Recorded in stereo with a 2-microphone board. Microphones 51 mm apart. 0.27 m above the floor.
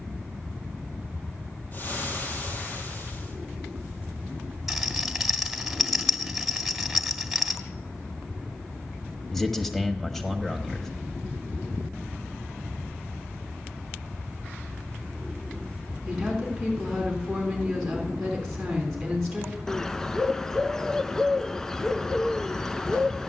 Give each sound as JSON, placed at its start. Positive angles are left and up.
{"t": 1.7, "sound": "frying", "side_deg": 35, "distance_m": 4.0}
{"t": 4.7, "sound": "a rattle", "side_deg": -5, "distance_m": 1.6}
{"t": 9.3, "sound": "a man speaking", "side_deg": 5, "distance_m": 1.3}
{"t": 16.1, "sound": "a woman speaking", "side_deg": -5, "distance_m": 3.0}
{"t": 19.7, "sound": "a bird", "side_deg": 10, "distance_m": 0.6}